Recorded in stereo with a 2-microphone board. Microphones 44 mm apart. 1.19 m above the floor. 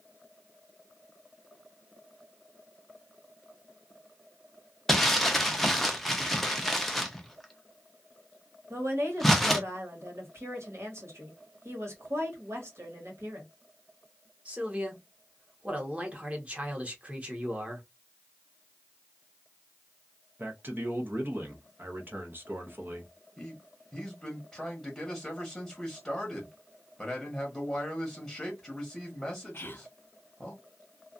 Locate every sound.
4.9 s crumpling: 5° left (ahead or behind), 0.5 m
8.7 s a woman speaking: 65° right (ahead or behind), 1.2 m
14.4 s a man speaking: 30° right (ahead or behind), 0.9 m
20.4 s a man speaking: 45° right (ahead or behind), 0.8 m
23.4 s a man speaking: 5° left (ahead or behind), 1.0 m
29.5 s whispering: 50° left (ahead or behind), 0.6 m